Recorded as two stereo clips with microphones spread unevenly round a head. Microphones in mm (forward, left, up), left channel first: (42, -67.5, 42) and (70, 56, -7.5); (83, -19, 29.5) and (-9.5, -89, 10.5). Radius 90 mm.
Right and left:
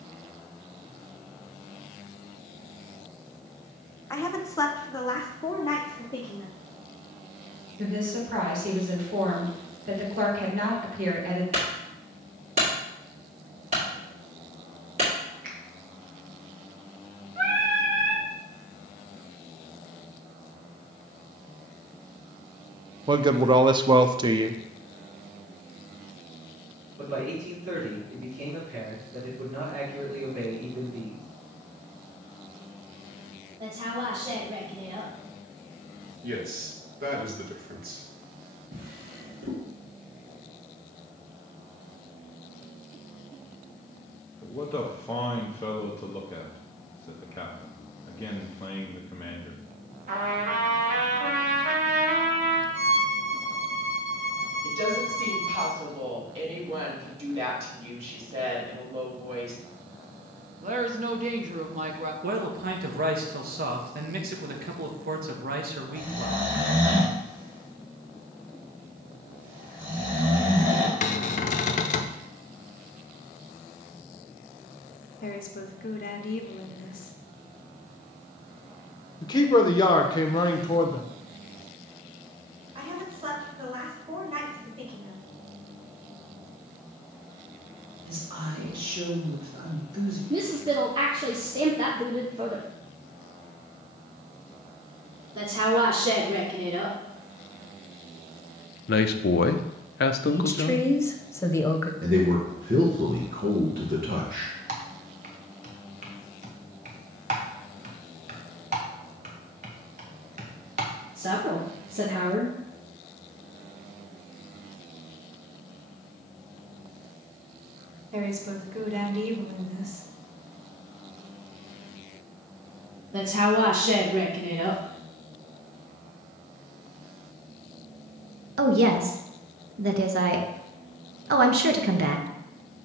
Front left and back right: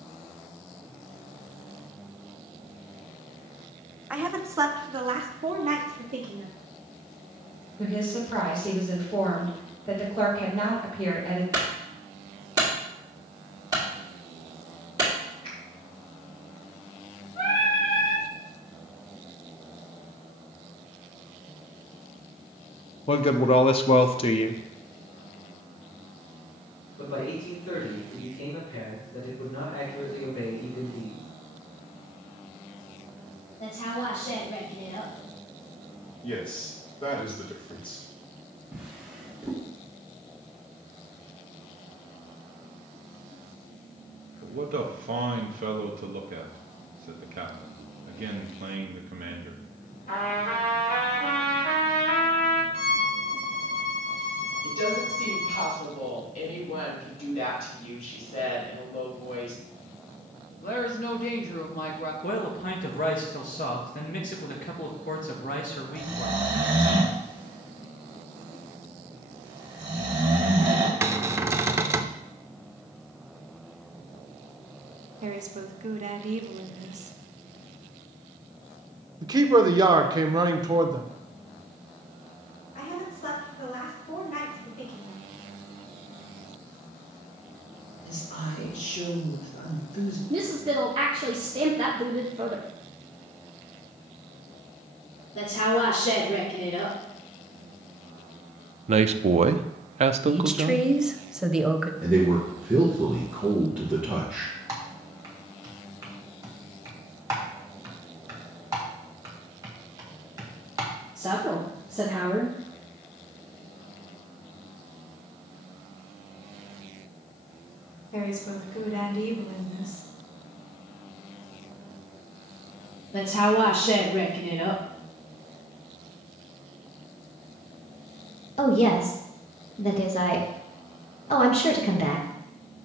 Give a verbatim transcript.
I haven't slept for the last four nights for thinking of it. To his surprise, he was informed that the clerk had not appeared at a... What good would all this wealth do you? But by eighteen thirty, it became apparent that it would not accurately obey Ibn D. That's how I shan't reckon it up. Yes, that is the difference. What a fine fellow to look at, said the captain, again playing the commander. It doesn't seem possible anyone could do that to you, she said in a low voice. There's no danger of my gra- Boil a pint of rice till soft, then mix it with a couple of quarts of rice or wheat flour. There is both good and evil in this. The keeper of the yard came running toward them. I haven't slept for the last four nights for thinking of it. His eyes shone with enthusiasm. Missus Biddle actually stamped that booted photo. That's how I shan't reckon it up. Nice boy, asked Uncle John. Trees, said the oak. And they were filthily cold to the touch. Several, said Howard. There is both good and evil in this. That's how I shan't reckon it up. Oh, yes. That is, I... Oh, I'm sure to come back.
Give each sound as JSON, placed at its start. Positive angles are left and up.
{"t": 4.1, "sound": "a woman speaking", "azimuth_deg": -60, "distance_m": 0.9}
{"t": 7.8, "sound": "a woman speaking", "azimuth_deg": 105, "distance_m": 2.0}
{"t": 11.5, "sound": "a clunk", "azimuth_deg": 145, "distance_m": 2.0}
{"t": 15.4, "sound": "a finger snap", "azimuth_deg": 105, "distance_m": 1.6}
{"t": 17.4, "sound": "singing", "azimuth_deg": 65, "distance_m": 3.5}
{"t": 23.1, "sound": "a man speaking", "azimuth_deg": 15, "distance_m": 0.6}
{"t": 27.0, "sound": "a man speaking", "azimuth_deg": 50, "distance_m": 3.0}
{"t": 33.6, "sound": "a woman speaking", "azimuth_deg": 35, "distance_m": 3.5}
{"t": 36.2, "sound": "a man speaking", "azimuth_deg": 100, "distance_m": 1.7}
{"t": 38.7, "sound": "a drawer", "azimuth_deg": 125, "distance_m": 1.4}
{"t": 44.4, "sound": "a man speaking", "azimuth_deg": -160, "distance_m": 0.7}
{"t": 50.1, "sound": "a trumpet", "azimuth_deg": 85, "distance_m": 1.3}
{"t": 52.7, "sound": "a violin", "azimuth_deg": 60, "distance_m": 3.5}
{"t": 54.6, "sound": "a woman speaking", "azimuth_deg": 35, "distance_m": 3.5}
{"t": 60.6, "sound": "a woman speaking", "azimuth_deg": 50, "distance_m": 1.2}
{"t": 62.2, "sound": "a man speaking", "azimuth_deg": 80, "distance_m": 1.1}
{"t": 66.0, "sound": "snoring", "azimuth_deg": -160, "distance_m": 1.2}
{"t": 71.0, "sound": "a cupboard door", "azimuth_deg": -75, "distance_m": 0.6}
{"t": 75.2, "sound": "a woman speaking", "azimuth_deg": -120, "distance_m": 0.9}
{"t": 79.2, "sound": "a man speaking", "azimuth_deg": -85, "distance_m": 0.7}
{"t": 82.8, "sound": "a woman speaking", "azimuth_deg": 35, "distance_m": 2.5}
{"t": 88.0, "sound": "a woman speaking", "azimuth_deg": 25, "distance_m": 3.5}
{"t": 90.3, "sound": "a woman speaking", "azimuth_deg": 155, "distance_m": 0.6}
{"t": 95.3, "sound": "a woman speaking", "azimuth_deg": 30, "distance_m": 4.0}
{"t": 98.9, "sound": "a man speaking", "azimuth_deg": -115, "distance_m": 0.5}
{"t": 100.2, "sound": "a woman speaking", "azimuth_deg": -55, "distance_m": 0.8}
{"t": 102.0, "sound": "a man speaking", "azimuth_deg": 130, "distance_m": 1.0}
{"t": 104.7, "sound": "typing on a keyboard", "azimuth_deg": 140, "distance_m": 0.7}
{"t": 111.2, "sound": "a woman speaking", "azimuth_deg": 125, "distance_m": 0.8}
{"t": 118.1, "sound": "a woman speaking", "azimuth_deg": 40, "distance_m": 1.7}
{"t": 123.1, "sound": "a woman speaking", "azimuth_deg": 90, "distance_m": 1.7}
{"t": 128.6, "sound": "a woman speaking", "azimuth_deg": 90, "distance_m": 0.9}